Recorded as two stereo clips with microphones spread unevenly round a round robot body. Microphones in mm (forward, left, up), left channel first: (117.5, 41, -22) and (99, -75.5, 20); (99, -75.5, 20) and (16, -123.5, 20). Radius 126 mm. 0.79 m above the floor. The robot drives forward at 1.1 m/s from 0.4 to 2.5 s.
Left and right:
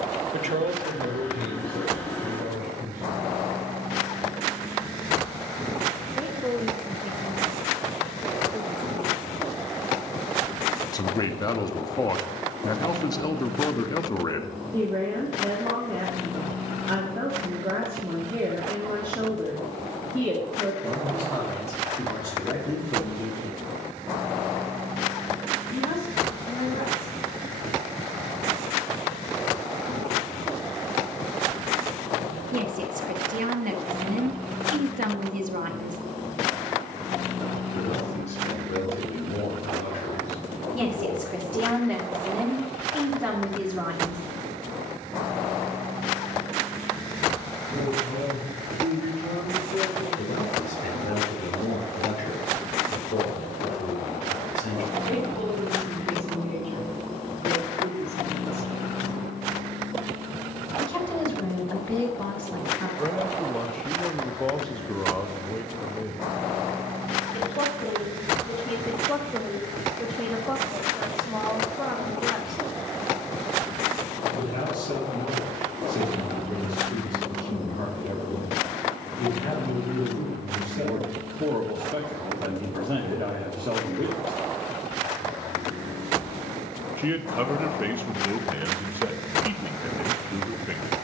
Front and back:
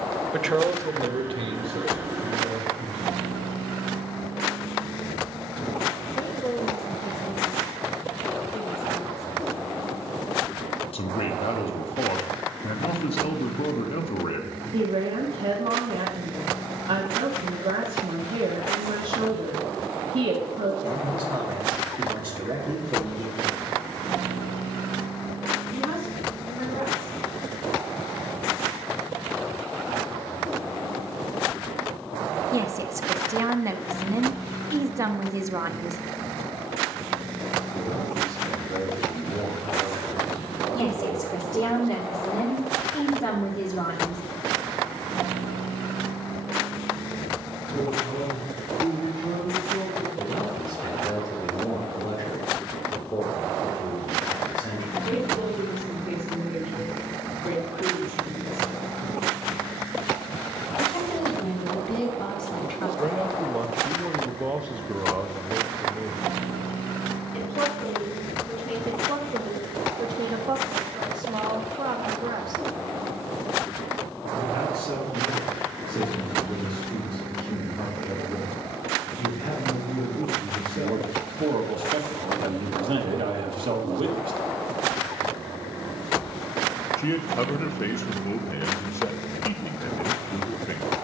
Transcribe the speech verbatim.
Patrols and liberties. Some great battles were fought, and Alfred's elder brother Ethelred. He ran headlong at me. I felt him grasp my hair as I shouldered. He had put on his eyes. He marched directly for me. Yes, yes. Yes, yes, Christy, I'm not listening. He's done with his rhymes. Yes, yes, Christy, I'm not listening. He's done with his rhymes. Over time, we returned to struggle. The wealthy spent relatively more for luxuries. The poor for food and private essentials. Great buildings increase in literature. Great crews in industry. He kept in his room a big box like truck. Right after lunch, you go to the boss's garage and wait for me. It fluctuated, which means it fluctuated between a buckler for a small throbbing breast. Without self-knowledge, said one of the greatest critics of the human heart that ever lived, you would have no real room in yourself. What a horrible spectacle it had been presented, I have seldom witnessed. She had covered her face with both hands and sat peeping at him through her fingers.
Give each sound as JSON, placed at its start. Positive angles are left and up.
{"t": 0.3, "sound": "a man speaking", "azimuth_deg": -60, "distance_m": 1.0}
{"t": 6.2, "sound": "a woman speaking", "azimuth_deg": 0, "distance_m": 1.1}
{"t": 10.9, "sound": "a man speaking", "azimuth_deg": 35, "distance_m": 1.0}
{"t": 14.7, "sound": "a woman speaking", "azimuth_deg": 180, "distance_m": 1.0}
{"t": 20.8, "sound": "a man speaking", "azimuth_deg": 140, "distance_m": 1.7}
{"t": 25.7, "sound": "a woman speaking", "azimuth_deg": 55, "distance_m": 5.0}
{"t": 32.5, "sound": "a woman speaking", "azimuth_deg": -95, "distance_m": 0.9}
{"t": 37.7, "sound": "a man speaking", "azimuth_deg": 95, "distance_m": 2.5}
{"t": 40.7, "sound": "a woman speaking", "azimuth_deg": -15, "distance_m": 2.5}
{"t": 47.7, "sound": "a man speaking", "azimuth_deg": 115, "distance_m": 5.0}
{"t": 50.1, "sound": "a man speaking", "azimuth_deg": 100, "distance_m": 2.0}
{"t": 55.0, "sound": "a woman speaking", "azimuth_deg": 60, "distance_m": 6.0}
{"t": 60.8, "sound": "a woman speaking", "azimuth_deg": 5, "distance_m": 4.0}
{"t": 63.0, "sound": "a man speaking", "azimuth_deg": 140, "distance_m": 0.6}
{"t": 67.3, "sound": "a woman speaking", "azimuth_deg": 60, "distance_m": 5.5}
{"t": 68.9, "sound": "a woman speaking", "azimuth_deg": 160, "distance_m": 0.9}
{"t": 74.3, "sound": "a man speaking", "azimuth_deg": 105, "distance_m": 6.0}
{"t": 80.8, "sound": "a man speaking", "azimuth_deg": -175, "distance_m": 1.1}
{"t": 87.0, "sound": "a man speaking", "azimuth_deg": -5, "distance_m": 0.9}